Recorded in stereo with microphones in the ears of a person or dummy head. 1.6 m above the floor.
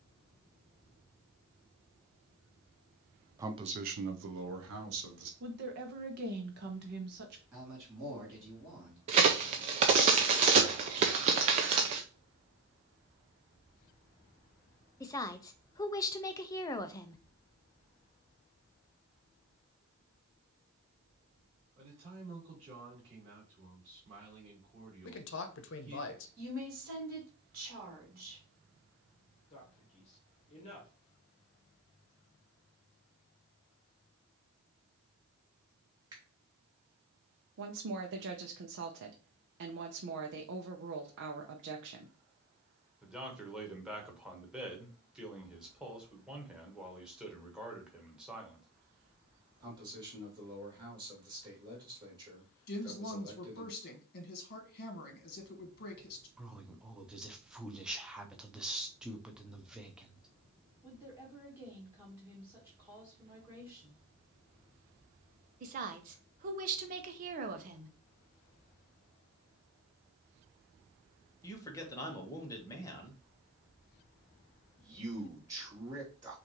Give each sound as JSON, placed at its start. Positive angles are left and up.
{"t": 3.4, "sound": "a man speaking", "side_deg": -15, "distance_m": 0.6}
{"t": 5.4, "sound": "a woman speaking", "side_deg": -55, "distance_m": 1.1}
{"t": 7.5, "sound": "a man speaking", "side_deg": -15, "distance_m": 3.0}
{"t": 9.1, "sound": "a crack", "side_deg": -30, "distance_m": 0.5}
{"t": 15.0, "sound": "a woman speaking", "side_deg": 20, "distance_m": 0.5}
{"t": 21.8, "sound": "a man speaking", "side_deg": -35, "distance_m": 3.0}
{"t": 25.0, "sound": "a man speaking", "side_deg": 65, "distance_m": 0.8}
{"t": 26.4, "sound": "a woman speaking", "side_deg": -45, "distance_m": 2.5}
{"t": 29.5, "sound": "a man speaking", "side_deg": 40, "distance_m": 1.6}
{"t": 36.1, "sound": "a finger snap", "side_deg": -20, "distance_m": 1.8}
{"t": 37.6, "sound": "a woman speaking", "side_deg": -65, "distance_m": 0.7}
{"t": 43.0, "sound": "a man speaking", "side_deg": 0, "distance_m": 1.3}
{"t": 49.6, "sound": "a man speaking", "side_deg": -25, "distance_m": 2.5}
{"t": 52.7, "sound": "a woman speaking", "side_deg": 55, "distance_m": 1.7}
{"t": 56.4, "sound": "a woman speaking", "side_deg": 0, "distance_m": 0.7}
{"t": 60.8, "sound": "a woman speaking", "side_deg": -10, "distance_m": 1.4}
{"t": 65.6, "sound": "a woman speaking", "side_deg": -45, "distance_m": 0.8}
{"t": 71.4, "sound": "a man speaking", "side_deg": 20, "distance_m": 1.2}
{"t": 74.8, "sound": "a man speaking", "side_deg": -20, "distance_m": 2.5}